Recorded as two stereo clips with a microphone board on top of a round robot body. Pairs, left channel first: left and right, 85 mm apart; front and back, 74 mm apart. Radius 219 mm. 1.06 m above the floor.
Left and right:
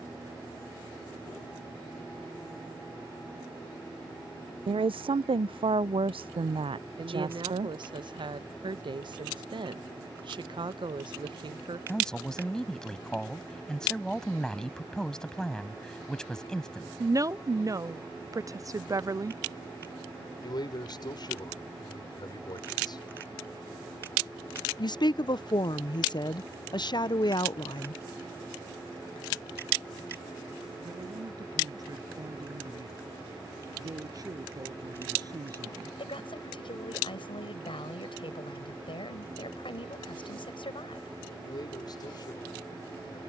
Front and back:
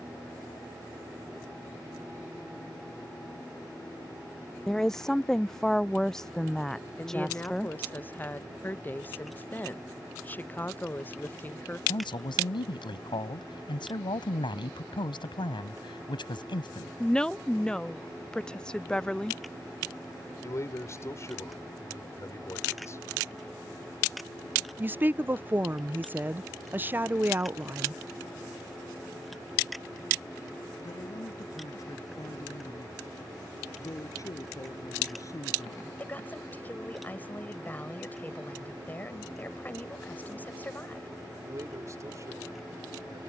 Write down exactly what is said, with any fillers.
There is something far worse than that, Jasper. Indianapolis has had her day since then. Chicago is lifting The her. council was immediately called, and Sir Walter Manny proposed a plan, which was instant. No, no, protested Beverly. He lay there still shivering beneath heavy blankets. You speak of a form, he said, a shadowy outline. They've got some particularly isolated valley or tableland up there, and their primeval customs have survived. He lay there still shivering.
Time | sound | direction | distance
4.7 | a woman speaking | 85° right | ?
7.0 | a woman speaking | 65° right | ?
11.9 | a man speaking | 5° left | ?
17.0 | a woman speaking | 75° right | ?
20.4 | a man speaking | 50° left | ?
24.8 | a woman speaking | 115° left | ?
30.8 | a man speaking | 45° right | ?
36.0 | a woman speaking | 65° left | ?
41.4 | a man speaking | 130° left | ?